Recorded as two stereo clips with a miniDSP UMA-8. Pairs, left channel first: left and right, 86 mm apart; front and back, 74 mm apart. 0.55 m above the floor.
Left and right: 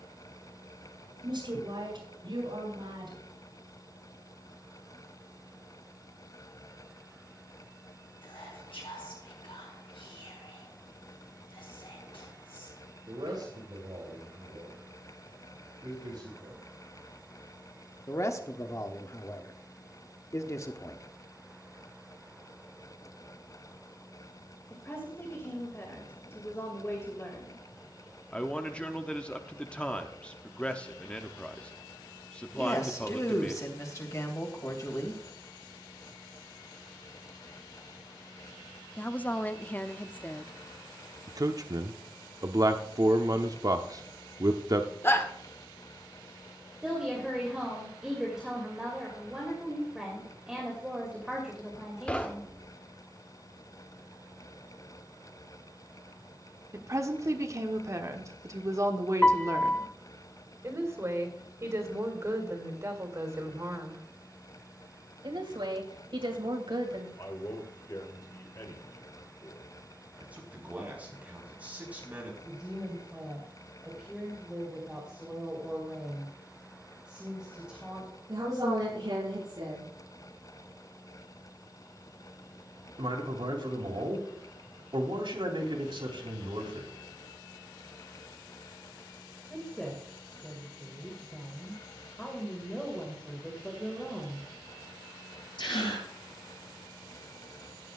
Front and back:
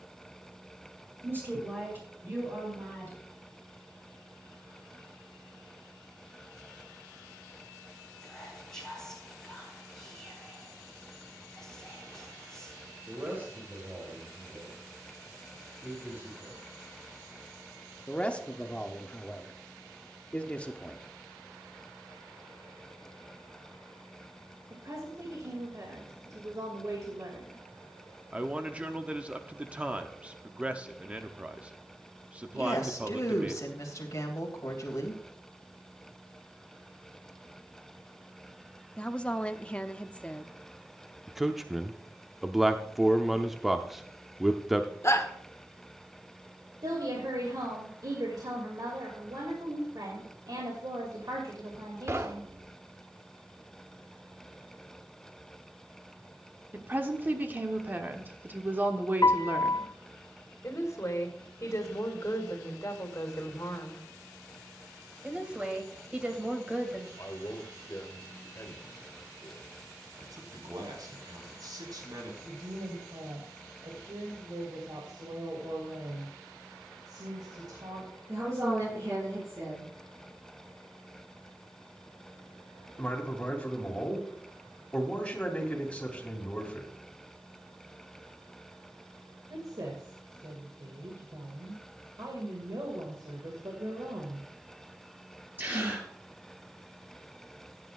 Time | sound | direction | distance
1.2 | a woman speaking | 120° right | 6.5 m
8.2 | whispering | 85° left | 5 m
13.1 | a man speaking | 120° right | 3.5 m
18.1 | a man speaking | 65° left | 1.0 m
24.7 | a woman speaking | 150° left | 2.5 m
28.3 | a man speaking | 145° left | 1.0 m
32.5 | a woman speaking | 40° left | 3 m
39.0 | a woman speaking | 50° left | 0.7 m
41.3 | a man speaking | 95° right | 0.8 m
45.0 | a shout | 35° left | 1.5 m
46.8 | a woman speaking | 170° right | 2.5 m
52.1 | knocking | 160° left | 0.8 m
56.7 | a woman speaking | 125° right | 1.4 m
59.2 | a piano | 15° left | 0.5 m
60.6 | a woman speaking | 40° right | 2.5 m
65.2 | a woman speaking | 105° right | 2.5 m
67.2 | a man speaking | 50° left | 2.5 m
70.2 | a man speaking | 160° right | 4 m
72.4 | a woman speaking | 165° right | 3 m
78.3 | a woman speaking | 135° right | 7 m
83.0 | a man speaking | 75° right | 3 m
89.5 | a woman speaking | 170° left | 2.5 m
95.6 | a gasp | 120° left | 7 m